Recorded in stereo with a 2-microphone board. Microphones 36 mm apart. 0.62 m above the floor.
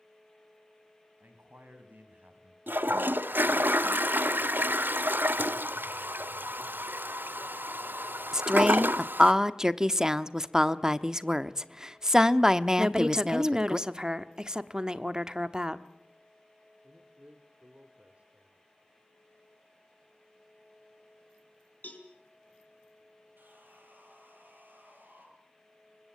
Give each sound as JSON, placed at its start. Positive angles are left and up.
{"t": 1.2, "sound": "a man speaking", "side_deg": -60, "distance_m": 4.5}
{"t": 2.7, "sound": "a toilet flushing", "side_deg": -65, "distance_m": 0.6}
{"t": 8.3, "sound": "a woman speaking", "side_deg": -15, "distance_m": 0.9}
{"t": 12.8, "sound": "a woman speaking", "side_deg": -20, "distance_m": 1.1}
{"t": 16.8, "sound": "a man speaking", "side_deg": -40, "distance_m": 1.8}
{"t": 21.8, "sound": "a cowbell", "side_deg": 50, "distance_m": 4.5}
{"t": 23.4, "sound": "sawing", "side_deg": -65, "distance_m": 8.5}